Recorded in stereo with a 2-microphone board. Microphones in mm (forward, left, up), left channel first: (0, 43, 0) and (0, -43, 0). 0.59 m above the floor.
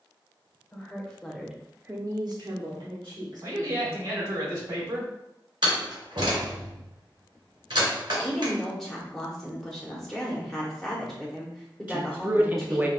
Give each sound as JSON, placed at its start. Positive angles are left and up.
{"t": 0.7, "sound": "a woman speaking", "side_deg": 20, "distance_m": 1.6}
{"t": 3.4, "sound": "a man speaking", "side_deg": -40, "distance_m": 2.0}
{"t": 5.6, "sound": "a door slam", "side_deg": -65, "distance_m": 1.9}
{"t": 8.2, "sound": "a woman speaking", "side_deg": 5, "distance_m": 1.0}
{"t": 11.9, "sound": "a woman speaking", "side_deg": -20, "distance_m": 0.5}